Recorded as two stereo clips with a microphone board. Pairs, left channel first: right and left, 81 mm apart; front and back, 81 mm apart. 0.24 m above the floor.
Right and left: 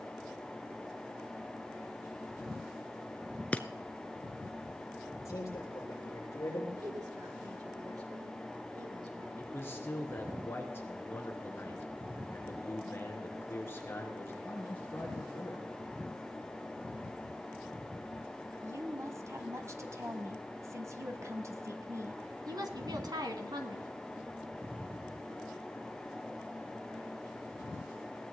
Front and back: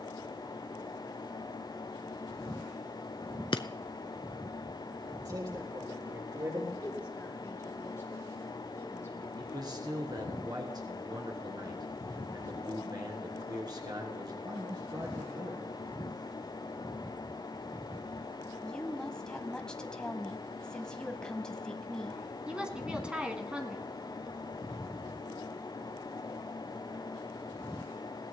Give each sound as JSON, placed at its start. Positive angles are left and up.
{"t": 3.5, "sound": "breaking glass", "azimuth_deg": -15, "distance_m": 0.6}
{"t": 5.2, "sound": "a man speaking", "azimuth_deg": -140, "distance_m": 7.0}
{"t": 6.8, "sound": "a woman speaking", "azimuth_deg": 55, "distance_m": 4.5}
{"t": 9.4, "sound": "a man speaking", "azimuth_deg": -150, "distance_m": 2.5}
{"t": 14.4, "sound": "a man speaking", "azimuth_deg": -160, "distance_m": 5.5}
{"t": 18.6, "sound": "a woman speaking", "azimuth_deg": 80, "distance_m": 1.4}
{"t": 22.4, "sound": "a woman speaking", "azimuth_deg": 105, "distance_m": 1.9}